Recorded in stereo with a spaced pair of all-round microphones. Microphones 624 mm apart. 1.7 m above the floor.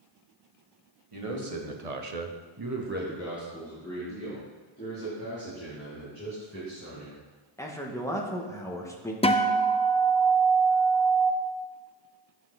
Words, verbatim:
You know, said Natasha, you have read the Gospels a great deal. There is a passage in them that just fits Sonia. After a delightful hour spent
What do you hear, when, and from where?
1.1 s a man speaking: 55° right (ahead or behind), 1.9 m; by 7.2 s 20° left (ahead or behind), 7 m
7.6 s a man speaking: 5° left (ahead or behind), 1.2 m
9.2 s a guitar: 10° left (ahead or behind), 0.5 m